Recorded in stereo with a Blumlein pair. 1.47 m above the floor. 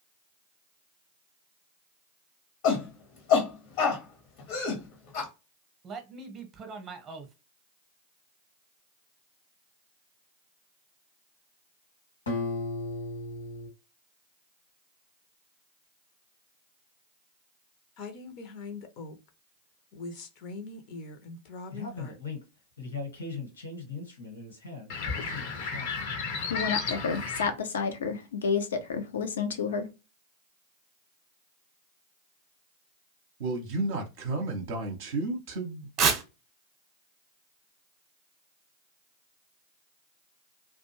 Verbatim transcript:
Let me be put on my oath. Hiding behind the oak, with straining ear and throbbing heart. It happened at length that he had occasion to change the instrument in his hand. He went up to her, sat beside her, gazed at her, listened to her. Will you not come and dine too, to...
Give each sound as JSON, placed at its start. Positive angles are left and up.
{"t": 2.6, "sound": "a shout", "azimuth_deg": 50, "distance_m": 0.9}
{"t": 5.8, "sound": "a man speaking", "azimuth_deg": -20, "distance_m": 0.9}
{"t": 12.3, "sound": "a guitar", "azimuth_deg": 70, "distance_m": 1.3}
{"t": 18.0, "sound": "a woman speaking", "azimuth_deg": 40, "distance_m": 0.6}
{"t": 21.7, "sound": "a man speaking", "azimuth_deg": 65, "distance_m": 1.3}
{"t": 24.9, "sound": "a bird", "azimuth_deg": 50, "distance_m": 0.7}
{"t": 26.5, "sound": "a woman speaking", "azimuth_deg": 65, "distance_m": 0.5}
{"t": 33.4, "sound": "a man speaking", "azimuth_deg": -55, "distance_m": 0.7}
{"t": 36.0, "sound": "tearing paper", "azimuth_deg": -35, "distance_m": 0.8}